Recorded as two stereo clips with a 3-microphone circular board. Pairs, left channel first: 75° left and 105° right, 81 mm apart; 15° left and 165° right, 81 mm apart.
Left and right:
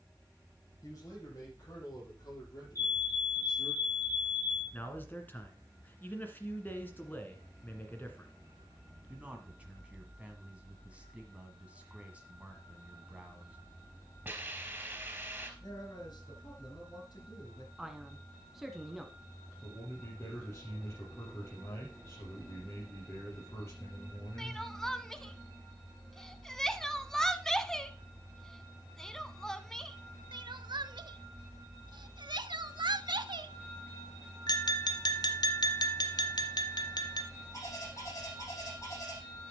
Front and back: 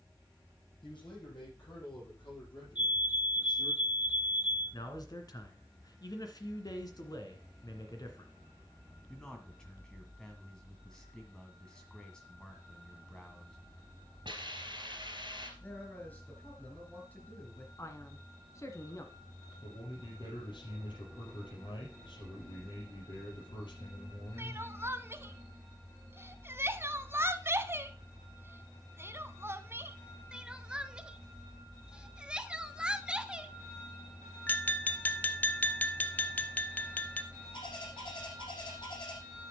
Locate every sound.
0.8 s a man speaking: 30° left, 7 m; by 3.8 s 40° left, 6.5 m
2.8 s a fire alarm: 30° left, 7 m
4.7 s a man speaking: 15° left, 2.0 m
9.1 s a man speaking: 55° right, 1.8 m
14.2 s a hiss: 165° right, 3 m
15.6 s a man speaking: 85° left, 3 m
17.8 s a man speaking: 20° right, 1.4 m
19.6 s a man speaking: 20° left, 5 m
24.4 s crying: 155° left, 0.7 m
30.3 s crying: 90° right, 0.5 m
34.5 s tapping: 80° left, 0.8 m
37.5 s a bird: 25° left, 5.5 m